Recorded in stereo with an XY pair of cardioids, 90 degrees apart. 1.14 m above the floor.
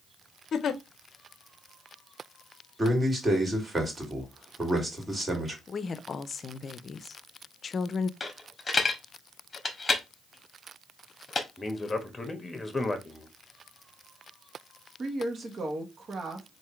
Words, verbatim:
During these days of festival, the rest of the cemetery... We had all seen babies. Children... Means that opportunity has been lacking. Three years ago, Kraft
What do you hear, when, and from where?
0.5 s a giggle: 60° left, 0.5 m
2.8 s a man speaking: 25° right, 2.5 m
5.7 s a woman speaking: 50° left, 0.6 m
8.2 s a dropped coin: 30° left, 1.3 m
11.6 s a man speaking: 20° left, 1.2 m
15.0 s a woman speaking: 50° right, 1.2 m